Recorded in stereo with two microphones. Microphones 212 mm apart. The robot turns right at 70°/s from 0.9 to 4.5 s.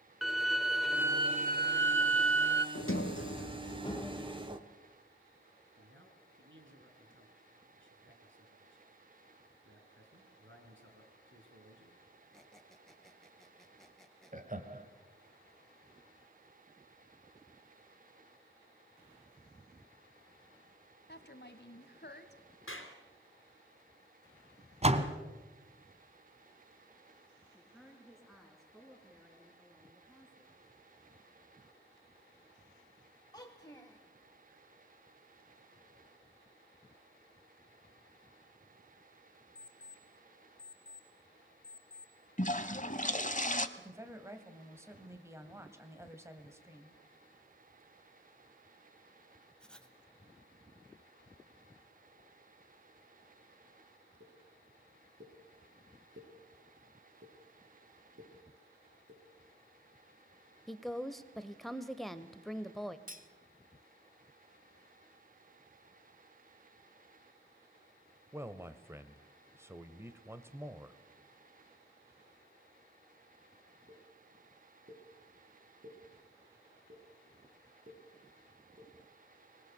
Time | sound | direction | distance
0.2 | a violin | straight behind | 1.3 m
2.8 | a sliding door | 80° left | 2.5 m
5.7 | a man speaking | 65° right (ahead or behind) | 4 m
12.3 | a squeak | centre (ahead or behind) | 3 m
14.3 | laughter | 40° right (ahead or behind) | 1.8 m
21.1 | a woman speaking | 55° left (ahead or behind) | 1.7 m
22.7 | a clap | 75° left (ahead or behind) | 3 m
24.8 | a door slam | 30° right (ahead or behind) | 1.4 m
27.5 | a woman speaking | centre (ahead or behind) | 4 m
33.3 | a child speaking | 20° left (ahead or behind) | 1.5 m
39.5 | an alarm clock | 70° left (ahead or behind) | 2.5 m
42.4 | a toilet flushing | 40° left (ahead or behind) | 1.1 m
43.8 | a woman speaking | 10° right (ahead or behind) | 2 m
49.6 | writing | 5° left (ahead or behind) | 1.5 m
54.2 | a pop | 70° right (ahead or behind) | 6 m
60.7 | a woman speaking | centre (ahead or behind) | 0.9 m
63.1 | cutlery clinking | 40° right (ahead or behind) | 1.0 m
68.3 | a man speaking | 10° right (ahead or behind) | 0.9 m
73.9 | a pop | 40° right (ahead or behind) | 6.5 m